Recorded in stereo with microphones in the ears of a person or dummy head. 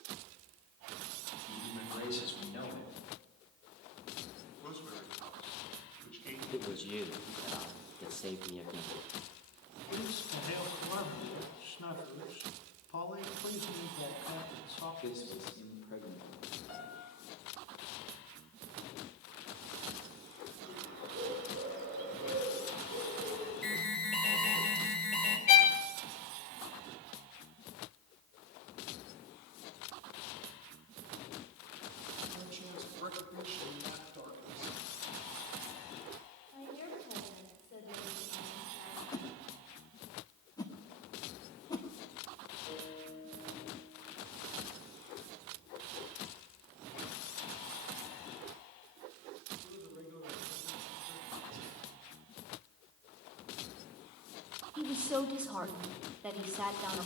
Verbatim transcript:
Human race as we know it. Rosemary Thomas, which gave it was you uh, that saved me again. Please inhale collaborative snuffers. Polly, please move that packet softly. This was impregnable. He was so disheartened that he sat down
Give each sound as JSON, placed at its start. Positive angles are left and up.
{"t": 1.5, "sound": "a man speaking", "side_deg": 35, "distance_m": 7.0}
{"t": 4.6, "sound": "a man speaking", "side_deg": 10, "distance_m": 5.0}
{"t": 6.5, "sound": "a man speaking", "side_deg": 5, "distance_m": 1.3}
{"t": 9.9, "sound": "a man speaking", "side_deg": 85, "distance_m": 2.5}
{"t": 15.0, "sound": "a man speaking", "side_deg": 55, "distance_m": 2.0}
{"t": 16.7, "sound": "a piano", "side_deg": 75, "distance_m": 3.0}
{"t": 20.6, "sound": "a bird", "side_deg": -65, "distance_m": 6.0}
{"t": 23.6, "sound": "an alarm", "side_deg": 0, "distance_m": 3.5}
{"t": 25.5, "sound": "a violin", "side_deg": 30, "distance_m": 1.0}
{"t": 32.3, "sound": "a woman speaking", "side_deg": -40, "distance_m": 6.0}
{"t": 36.5, "sound": "a woman speaking", "side_deg": 45, "distance_m": 3.5}
{"t": 39.1, "sound": "a whoosh", "side_deg": 20, "distance_m": 1.3}
{"t": 42.7, "sound": "a piano", "side_deg": 40, "distance_m": 4.0}
{"t": 49.6, "sound": "a man speaking", "side_deg": 0, "distance_m": 8.5}
{"t": 51.5, "sound": "breathing", "side_deg": -45, "distance_m": 4.0}
{"t": 54.8, "sound": "a woman speaking", "side_deg": -5, "distance_m": 1.8}